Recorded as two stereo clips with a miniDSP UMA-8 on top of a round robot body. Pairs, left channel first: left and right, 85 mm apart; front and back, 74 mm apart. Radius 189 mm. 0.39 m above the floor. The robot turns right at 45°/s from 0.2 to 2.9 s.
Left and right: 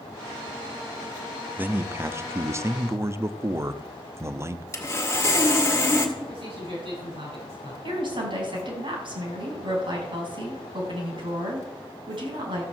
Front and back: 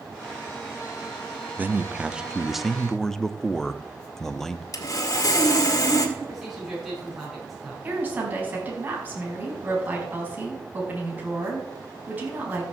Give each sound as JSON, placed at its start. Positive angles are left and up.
{"t": 1.6, "sound": "a man speaking", "azimuth_deg": -140, "distance_m": 0.9}
{"t": 4.7, "sound": "sawing", "azimuth_deg": 35, "distance_m": 2.0}
{"t": 6.2, "sound": "a man speaking", "azimuth_deg": -95, "distance_m": 5.0}
{"t": 7.8, "sound": "a woman speaking", "azimuth_deg": -115, "distance_m": 4.5}